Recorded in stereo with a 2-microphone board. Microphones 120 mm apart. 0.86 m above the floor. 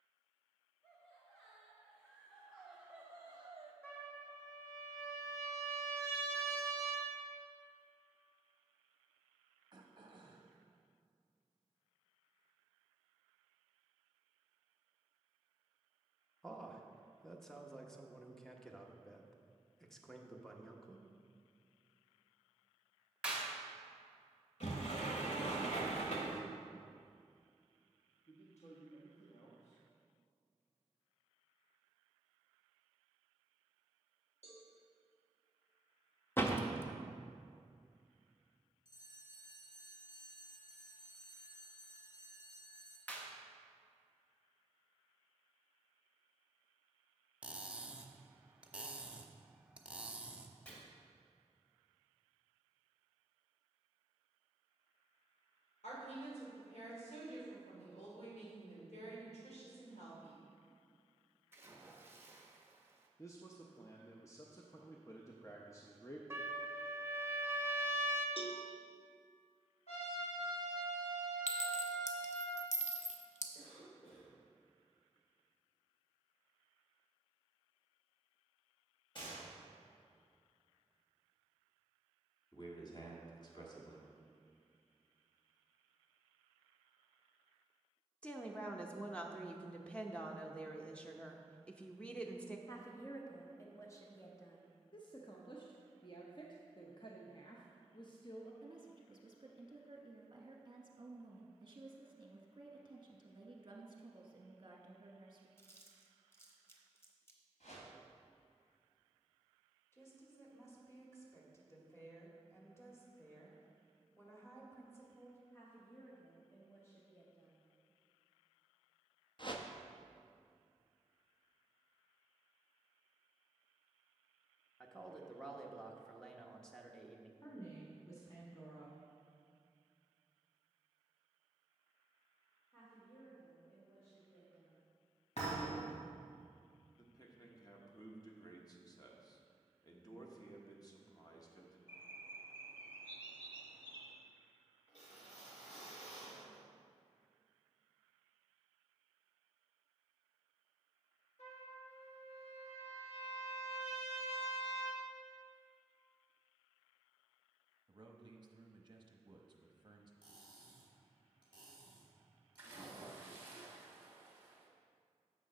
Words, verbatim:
Ah, that sounds like someone who can't get out of bed, exclaimed the bunny uncle. Did he tell you anything else? Our peanuts are prepared so different from the old way, making them very nutritious and healthy. This was the plan that was subsequently put into practice with great... He waved his hand expressively. Stanley Brown is one author you can depend on, O'Leary and Sugar. If you read it and stick half a year ago, then what should he have done? This accomplished, the outfit, then cut in half, was still... The message was whispered into her ear by her aunt's own woman, and she was listening with great attention to Lady Drummond's troubles in regard to her nursery. Just as it must be expected to fare, and does fare, when a high principled... Half a year ago, then what should he have done? I called it the Raleigh block for Lena on Saturday evening. Her name was Pandora. Half a year ago, it was should have done. The picnic camp proved a great success, and Dorothy had been surprised at The road leads through majestic woods with ferns.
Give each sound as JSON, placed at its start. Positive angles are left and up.
{"t": 0.8, "sound": "laughter", "side_deg": 30, "distance_m": 2.0}
{"t": 3.8, "sound": "a trumpet", "side_deg": 20, "distance_m": 2.0}
{"t": 9.7, "sound": "throat clearing", "side_deg": -40, "distance_m": 0.9}
{"t": 16.4, "sound": "a man speaking", "side_deg": 5, "distance_m": 0.8}
{"t": 23.2, "sound": "a clap", "side_deg": -10, "distance_m": 1.6}
{"t": 24.6, "sound": "a sliding door", "side_deg": 70, "distance_m": 1.2}
{"t": 28.3, "sound": "a man speaking", "side_deg": 65, "distance_m": 1.2}
{"t": 34.4, "sound": "a cowbell", "side_deg": 60, "distance_m": 1.8}
{"t": 36.4, "sound": "a door slam", "side_deg": 20, "distance_m": 0.6}
{"t": 38.9, "sound": "a bell", "side_deg": -25, "distance_m": 1.5}
{"t": 43.1, "sound": "a clap", "side_deg": 15, "distance_m": 1.0}
{"t": 47.4, "sound": "cutlery clinking", "side_deg": -10, "distance_m": 0.6}
{"t": 50.6, "sound": "chopping", "side_deg": 15, "distance_m": 2.5}
{"t": 55.8, "sound": "a woman speaking", "side_deg": 75, "distance_m": 3.5}
{"t": 61.5, "sound": "a splash", "side_deg": -20, "distance_m": 0.9}
{"t": 63.2, "sound": "a man speaking", "side_deg": 25, "distance_m": 0.6}
{"t": 66.3, "sound": "a trumpet", "side_deg": -20, "distance_m": 0.6}
{"t": 68.4, "sound": "a cowbell", "side_deg": 50, "distance_m": 0.8}
{"t": 69.9, "sound": "a trumpet", "side_deg": 70, "distance_m": 3.0}
{"t": 71.5, "sound": "a clink", "side_deg": 75, "distance_m": 0.7}
{"t": 73.5, "sound": "a cough", "side_deg": 75, "distance_m": 2.5}
{"t": 79.2, "sound": "a gunshot", "side_deg": 45, "distance_m": 2.5}
{"t": 82.5, "sound": "a man speaking", "side_deg": 35, "distance_m": 1.7}
{"t": 88.2, "sound": "a woman speaking", "side_deg": 10, "distance_m": 0.6}
{"t": 92.7, "sound": "a woman speaking", "side_deg": 25, "distance_m": 1.1}
{"t": 94.9, "sound": "a woman speaking", "side_deg": 40, "distance_m": 0.7}
{"t": 98.6, "sound": "a woman speaking", "side_deg": -35, "distance_m": 1.3}
{"t": 105.6, "sound": "chewing", "side_deg": 20, "distance_m": 1.1}
{"t": 107.6, "sound": "a whoosh", "side_deg": 80, "distance_m": 1.9}
{"t": 109.9, "sound": "a woman speaking", "side_deg": 20, "distance_m": 1.9}
{"t": 115.5, "sound": "a woman speaking", "side_deg": 20, "distance_m": 0.9}
{"t": 119.4, "sound": "a whoosh", "side_deg": 40, "distance_m": 0.6}
{"t": 124.8, "sound": "a man speaking", "side_deg": 5, "distance_m": 1.0}
{"t": 127.4, "sound": "a woman speaking", "side_deg": 30, "distance_m": 1.3}
{"t": 132.7, "sound": "a woman speaking", "side_deg": 25, "distance_m": 2.0}
{"t": 135.4, "sound": "a thud", "side_deg": 65, "distance_m": 3.0}
{"t": 137.0, "sound": "a man speaking", "side_deg": 35, "distance_m": 1.1}
{"t": 141.9, "sound": "a bird", "side_deg": -30, "distance_m": 1.3}
{"t": 144.9, "sound": "a whoosh", "side_deg": 75, "distance_m": 1.9}
{"t": 151.4, "sound": "a trumpet", "side_deg": 60, "distance_m": 1.6}
{"t": 157.9, "sound": "a man speaking", "side_deg": -40, "distance_m": 0.9}
{"t": 160.2, "sound": "cutlery clinking", "side_deg": 45, "distance_m": 2.0}
{"t": 162.6, "sound": "a splash", "side_deg": -20, "distance_m": 1.6}